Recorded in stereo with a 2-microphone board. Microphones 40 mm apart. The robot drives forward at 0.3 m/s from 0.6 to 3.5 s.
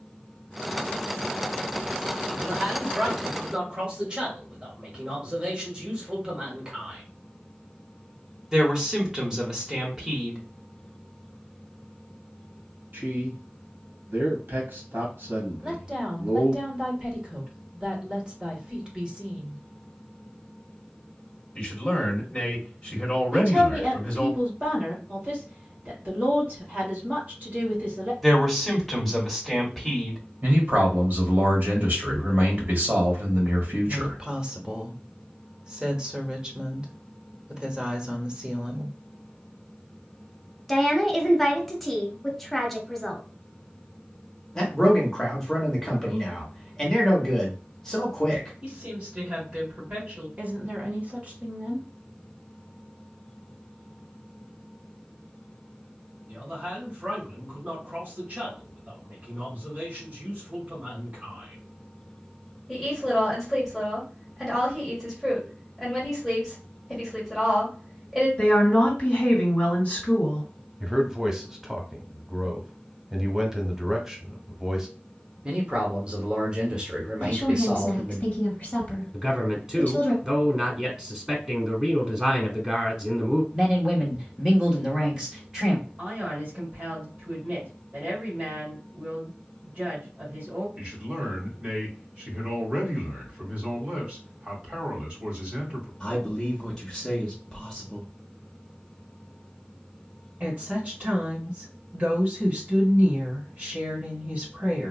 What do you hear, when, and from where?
2.3 s a man speaking: 25° right (ahead or behind), 1.2 m
8.5 s a man speaking: 15° right (ahead or behind), 1.4 m
12.9 s a man speaking: 55° right (ahead or behind), 1.9 m
15.6 s a woman speaking: 20° right (ahead or behind), 1.3 m
21.6 s a man speaking: 20° left (ahead or behind), 1.5 m
23.3 s a woman speaking: 45° right (ahead or behind), 1.8 m
28.2 s a man speaking: centre (ahead or behind), 1.7 m
30.4 s a man speaking: 40° right (ahead or behind), 2 m
33.9 s a woman speaking: 20° right (ahead or behind), 0.8 m
40.7 s a woman speaking: centre (ahead or behind), 0.9 m
44.5 s a man speaking: 15° left (ahead or behind), 1.1 m
48.6 s a woman speaking: 40° right (ahead or behind), 2.0 m
50.4 s a woman speaking: 40° right (ahead or behind), 1.3 m
56.3 s a man speaking: 40° right (ahead or behind), 1.8 m
62.7 s a woman speaking: centre (ahead or behind), 1.7 m
68.4 s a woman speaking: 35° left (ahead or behind), 1.9 m
70.8 s a man speaking: 10° right (ahead or behind), 0.8 m
75.4 s a man speaking: 20° right (ahead or behind), 0.9 m
77.2 s a woman speaking: 40° left (ahead or behind), 1.7 m
79.1 s a man speaking: 10° right (ahead or behind), 0.9 m
83.5 s a man speaking: 15° right (ahead or behind), 1.7 m
86.0 s a man speaking: 35° right (ahead or behind), 2.5 m
90.8 s a man speaking: 30° right (ahead or behind), 1.8 m
96.0 s a man speaking: 10° left (ahead or behind), 0.9 m
100.4 s a woman speaking: 45° right (ahead or behind), 2 m